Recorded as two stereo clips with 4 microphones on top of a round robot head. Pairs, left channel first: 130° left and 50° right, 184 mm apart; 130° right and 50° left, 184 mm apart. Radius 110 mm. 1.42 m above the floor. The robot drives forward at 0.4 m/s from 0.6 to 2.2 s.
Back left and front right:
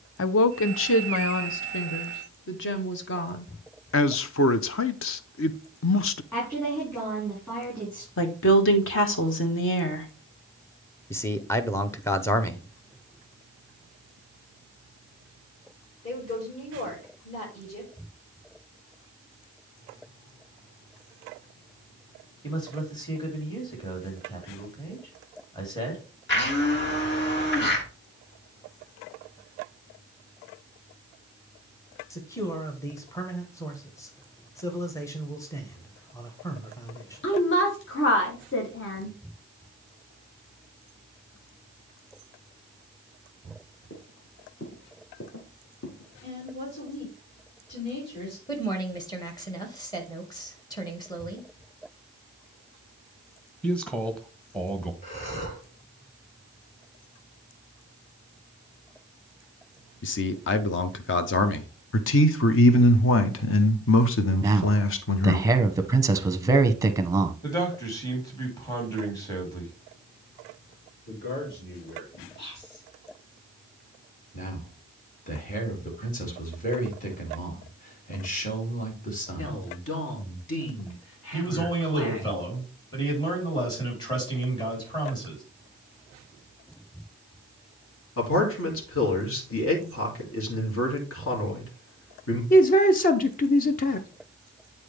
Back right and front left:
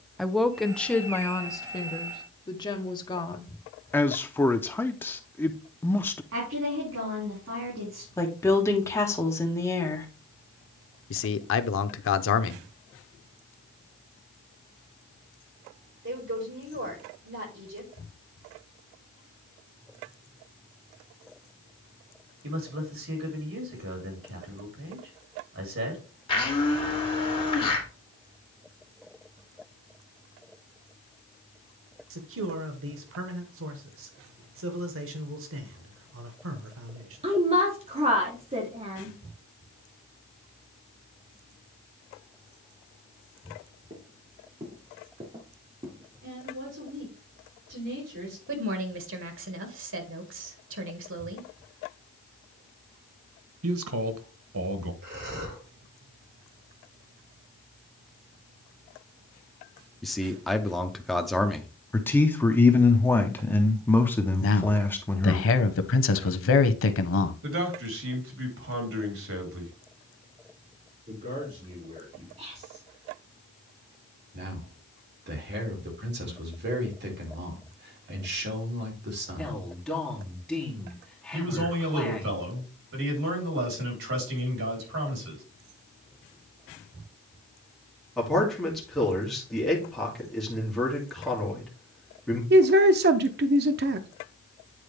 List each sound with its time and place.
0.2 s a woman speaking: 140° left, 0.6 m; by 3.5 s 160° left, 1.2 m
3.9 s a man speaking: 150° left, 0.5 m
6.3 s a woman speaking: 55° left, 4.5 m
8.2 s a woman speaking: 150° left, 1.4 m
11.1 s a man speaking: 150° right, 0.7 m
16.0 s a woman speaking: 75° left, 4.5 m
22.4 s a man speaking: 65° left, 2.5 m
26.3 s a blender: 165° left, 2.5 m
32.1 s a man speaking: 55° left, 1.1 m
37.2 s a woman speaking: 110° left, 1.3 m
43.9 s footsteps: 100° left, 3.5 m; by 46.1 s 120° left, 2 m
46.2 s a woman speaking: 75° left, 5.5 m
48.5 s a woman speaking: 60° left, 1.7 m
53.6 s a man speaking: 50° left, 1.1 m
55.0 s breathing: 80° left, 5 m
60.0 s a man speaking: 140° left, 0.7 m
61.9 s a man speaking: 150° left, 0.8 m
64.4 s a man speaking: 120° right, 0.9 m
67.4 s a man speaking: 60° left, 2.5 m
71.1 s a man speaking: 95° left, 4 m
72.4 s whispering: 105° left, 3.5 m
74.3 s a man speaking: 80° left, 2.5 m
79.4 s a man speaking: 140° left, 2.5 m
81.3 s a man speaking: 65° left, 3.5 m
88.2 s a man speaking: 140° left, 2 m
92.5 s a man speaking: 85° left, 0.6 m